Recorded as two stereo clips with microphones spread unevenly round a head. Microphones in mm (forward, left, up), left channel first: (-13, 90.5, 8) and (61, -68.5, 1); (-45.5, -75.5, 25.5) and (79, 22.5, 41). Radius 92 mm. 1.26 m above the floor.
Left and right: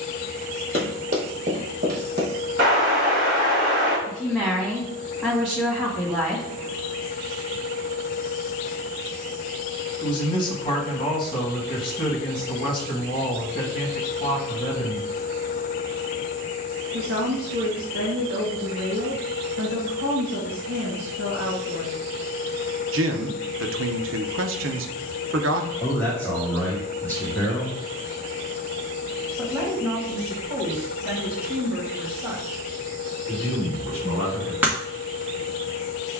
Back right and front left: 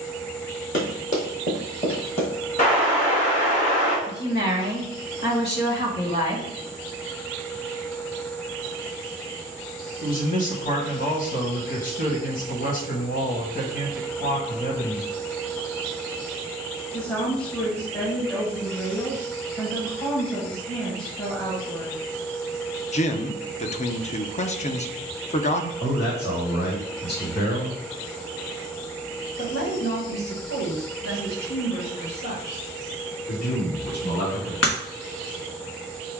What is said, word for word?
If you marry, I wish you a happy life. It was in this apartment also that there stood against the western wall a gigantic clock of ebony. His arms were extended over the rails, and the palms of his hands fell outward. Jim, between two questions, forgot. Oh, that's all right, Mister Barrow. But let it not be supposed that his chambers were such. The doom was maleficent.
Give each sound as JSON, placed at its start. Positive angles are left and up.
{"t": 0.7, "sound": "running footsteps", "azimuth_deg": -120, "distance_m": 1.9}
{"t": 2.6, "sound": "an explosion", "azimuth_deg": -100, "distance_m": 2.5}
{"t": 4.1, "sound": "a woman speaking", "azimuth_deg": -150, "distance_m": 1.7}
{"t": 10.0, "sound": "a man speaking", "azimuth_deg": 180, "distance_m": 1.4}
{"t": 16.9, "sound": "a woman speaking", "azimuth_deg": -85, "distance_m": 1.5}
{"t": 22.9, "sound": "a man speaking", "azimuth_deg": -95, "distance_m": 0.5}
{"t": 25.8, "sound": "a man speaking", "azimuth_deg": -155, "distance_m": 1.5}
{"t": 29.4, "sound": "a woman speaking", "azimuth_deg": -140, "distance_m": 1.8}
{"t": 33.3, "sound": "a man speaking", "azimuth_deg": -110, "distance_m": 2.5}
{"t": 34.6, "sound": "breaking glass", "azimuth_deg": -145, "distance_m": 0.8}